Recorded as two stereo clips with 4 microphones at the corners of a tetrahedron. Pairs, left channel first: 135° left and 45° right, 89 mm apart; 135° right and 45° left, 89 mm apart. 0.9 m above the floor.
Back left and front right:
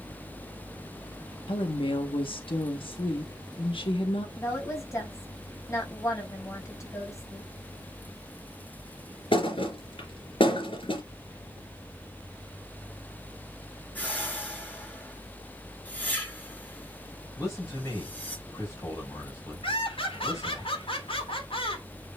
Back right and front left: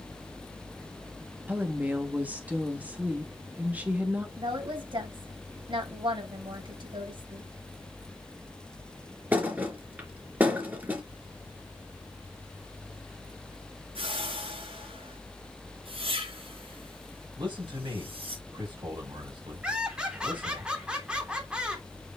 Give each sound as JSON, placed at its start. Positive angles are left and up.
{"t": 1.5, "sound": "a woman speaking", "azimuth_deg": 120, "distance_m": 1.1}
{"t": 4.4, "sound": "a woman speaking", "azimuth_deg": 80, "distance_m": 5.0}
{"t": 9.3, "sound": "a thud", "azimuth_deg": 115, "distance_m": 3.0}
{"t": 13.9, "sound": "a whoosh", "azimuth_deg": 65, "distance_m": 3.5}
{"t": 17.4, "sound": "a man speaking", "azimuth_deg": 80, "distance_m": 5.0}
{"t": 19.6, "sound": "laughter", "azimuth_deg": 125, "distance_m": 3.0}